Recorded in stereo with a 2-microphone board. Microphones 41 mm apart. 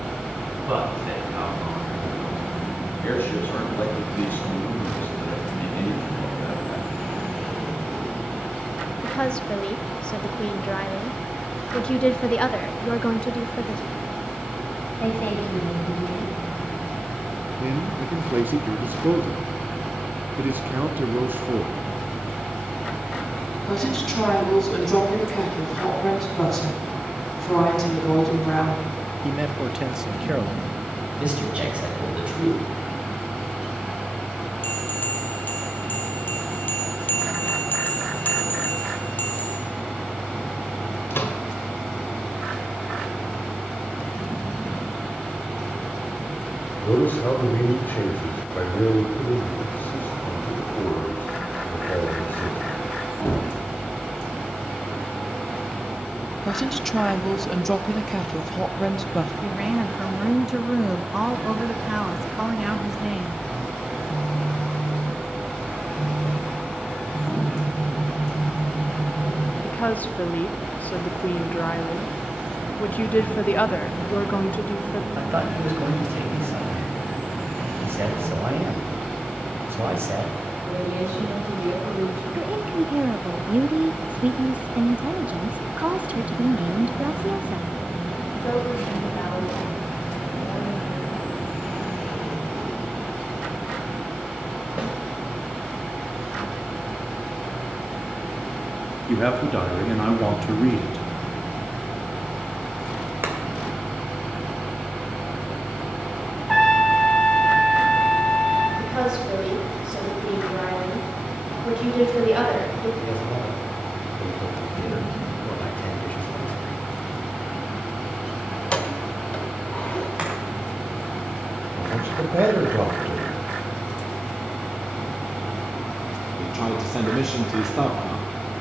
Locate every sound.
0.7 s a man speaking: 65° right (ahead or behind), 5.5 m; by 2.6 s 75° right (ahead or behind), 4 m
3.0 s a man speaking: 60° left (ahead or behind), 4 m
9.0 s a woman speaking: 25° left (ahead or behind), 0.7 m
15.0 s a woman speaking: 55° left (ahead or behind), 4.5 m
17.6 s a man speaking: 55° right (ahead or behind), 1.1 m
23.6 s a woman speaking: 10° left (ahead or behind), 6 m
29.2 s a man speaking: 15° right (ahead or behind), 0.6 m
31.2 s a man speaking: 30° right (ahead or behind), 4 m
34.6 s a bell: 45° left (ahead or behind), 0.8 m
41.1 s a microwave: 80° left, 1.7 m
46.8 s a man speaking: 55° left (ahead or behind), 2 m
53.2 s a gunshot: 80° left, 4 m
56.4 s a woman speaking: 10° left (ahead or behind), 0.6 m
59.4 s a woman speaking: 10° right (ahead or behind), 0.7 m
63.9 s a phone buzzing: 30° left (ahead or behind), 1.9 m
69.6 s a woman speaking: 45° left (ahead or behind), 0.7 m
75.2 s a man speaking: 75° right (ahead or behind), 2.5 m
80.6 s a woman speaking: 80° right, 7.5 m
82.3 s a woman speaking: 40° right (ahead or behind), 0.6 m
88.4 s a woman speaking: 65° left (ahead or behind), 4.5 m
94.8 s a snare drum: 45° right (ahead or behind), 2.5 m
99.1 s a man speaking: 5° left (ahead or behind), 1.2 m
103.2 s chopping: 70° right (ahead or behind), 2 m
106.5 s a trumpet: 5° left (ahead or behind), 3 m
108.8 s a woman speaking: 20° right (ahead or behind), 3 m
113.0 s a man speaking: 40° left (ahead or behind), 3 m
118.5 s keys jangling: 30° left (ahead or behind), 1.5 m
120.2 s chopping: 30° right (ahead or behind), 4 m
121.8 s a man speaking: 70° right (ahead or behind), 2.5 m
126.4 s a man speaking: 10° right (ahead or behind), 1.4 m